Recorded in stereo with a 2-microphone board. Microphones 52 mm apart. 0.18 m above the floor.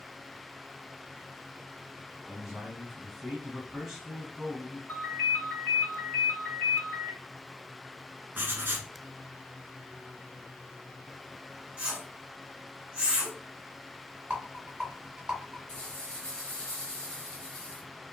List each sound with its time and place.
2.3 s a man speaking: 5° right (ahead or behind), 1.4 m
4.9 s a ringtone: 40° left (ahead or behind), 1.5 m
8.3 s writing: 40° right (ahead or behind), 0.7 m
11.8 s a whoosh: 20° right (ahead or behind), 1.1 m
14.3 s a rattle: 25° right (ahead or behind), 1.5 m
15.7 s a rattle: 15° left (ahead or behind), 1.9 m